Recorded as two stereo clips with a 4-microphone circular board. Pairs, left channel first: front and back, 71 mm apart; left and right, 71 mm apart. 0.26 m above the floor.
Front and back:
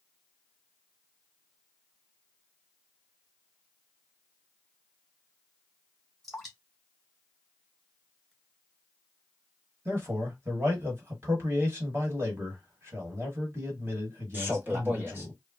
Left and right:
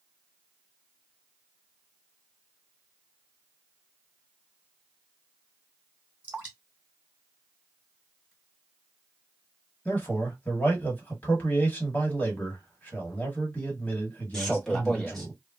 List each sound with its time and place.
6.2 s dripping: 80° right, 1.3 m
9.8 s a man speaking: 145° left, 1.4 m
14.3 s a man speaking: 165° left, 1.2 m